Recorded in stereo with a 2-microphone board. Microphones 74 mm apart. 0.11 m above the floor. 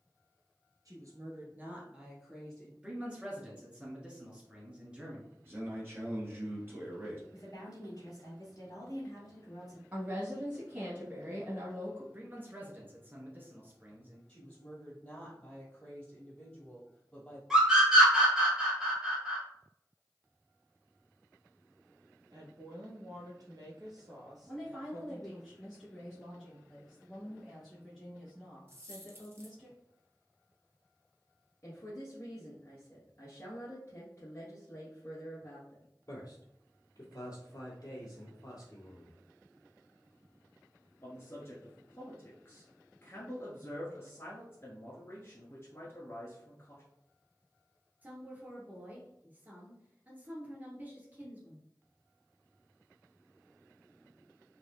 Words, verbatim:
She was murdered not by a crazy... Three months residence at some medicinal springs in Germany. Then I challenge you to a raid. With a bounty interest, I visited all the inhabited worlds of... Our residence at Canterbury and our local... Three months residence at some medicinal springs in... She was murdered not by a crazed individual, but by... Add boiling water to make a sauce. When they finally reached Mister Gray's lodging place, the woman who answered Virginia's knock said that both Mister And for this reason, I said, I shall not attempt to legislate further about them. First, to fast five days in the fasting room. On the subject of politics, Campbell observed a silence and moderation which might arise from caution. Some were for a boy, his son, and some for an ambitious kinsman.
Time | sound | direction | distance
0.8 | a woman speaking | 50° right (ahead or behind) | 1.9 m
2.8 | a man speaking | 15° right (ahead or behind) | 1.6 m
5.5 | a man speaking | 30° right (ahead or behind) | 1.7 m
7.3 | a woman speaking | 55° left (ahead or behind) | 2.5 m
9.9 | a woman speaking | 20° right (ahead or behind) | 1.9 m
12.1 | a man speaking | 25° right (ahead or behind) | 1.5 m
14.3 | a woman speaking | 15° left (ahead or behind) | 2.5 m
17.5 | a scream | 5° right (ahead or behind) | 1.6 m
22.3 | a woman speaking | 55° right (ahead or behind) | 2 m
24.5 | a woman speaking | 5° left (ahead or behind) | 1.8 m
28.7 | a dropped coin | 35° right (ahead or behind) | 1.1 m
31.6 | a woman speaking | 35° left (ahead or behind) | 1.9 m
36.1 | a man speaking | 50° left (ahead or behind) | 2 m
41.0 | a man speaking | 35° left (ahead or behind) | 1.3 m
48.0 | a woman speaking | 25° right (ahead or behind) | 1.7 m